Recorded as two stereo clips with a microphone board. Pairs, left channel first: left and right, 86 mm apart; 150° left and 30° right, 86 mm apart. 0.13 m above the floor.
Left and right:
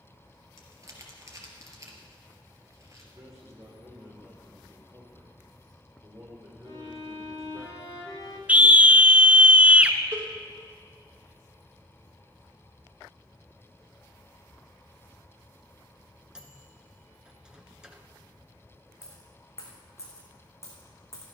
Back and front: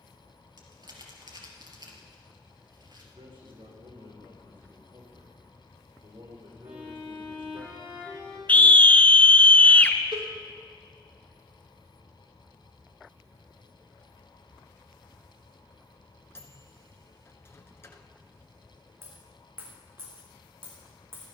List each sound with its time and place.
0.6 s crumpling: 45° right, 3 m
3.1 s a man speaking: 35° right, 7 m
6.7 s a violin: 40° left, 4.5 m
8.5 s a scream: 150° right, 1.2 m
10.1 s a cowbell: 30° right, 4 m
16.4 s a microwave: 165° right, 1.4 m
19.0 s a dropped coin: 35° left, 3.5 m